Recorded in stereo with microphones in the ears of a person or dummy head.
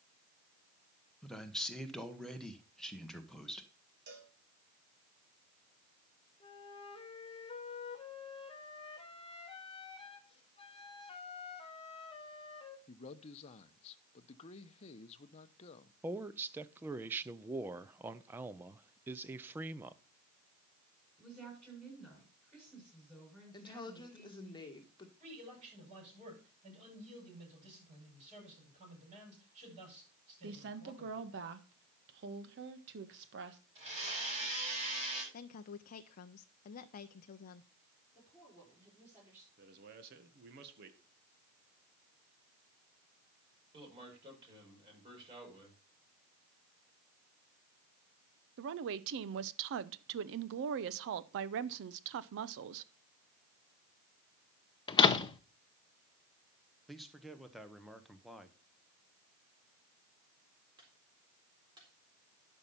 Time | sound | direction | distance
1.2 | a man speaking | 5° left (ahead or behind) | 1.2 m
4.1 | a cowbell | 55° right (ahead or behind) | 2.5 m
6.4 | a flute | 30° left (ahead or behind) | 1.2 m
12.9 | a man speaking | 35° left (ahead or behind) | 0.8 m
16.0 | a man speaking | 10° right (ahead or behind) | 0.6 m
21.2 | a woman speaking | 5° right (ahead or behind) | 7 m
23.5 | a woman speaking | 25° left (ahead or behind) | 1.8 m
25.2 | a man speaking | 35° right (ahead or behind) | 7.5 m
30.4 | a woman speaking | 65° right (ahead or behind) | 1.5 m
33.8 | a blender | 35° right (ahead or behind) | 8 m
35.3 | a woman speaking | 50° left (ahead or behind) | 0.5 m
38.1 | a woman speaking | 15° right (ahead or behind) | 5.5 m
39.6 | a man speaking | 60° right (ahead or behind) | 1.7 m
43.7 | a man speaking | 30° right (ahead or behind) | 6.5 m
48.6 | a woman speaking | 65° right (ahead or behind) | 0.6 m
54.9 | a door slam | 25° left (ahead or behind) | 0.7 m
56.9 | a man speaking | centre (ahead or behind) | 1.0 m
60.8 | a clunk | 25° right (ahead or behind) | 4 m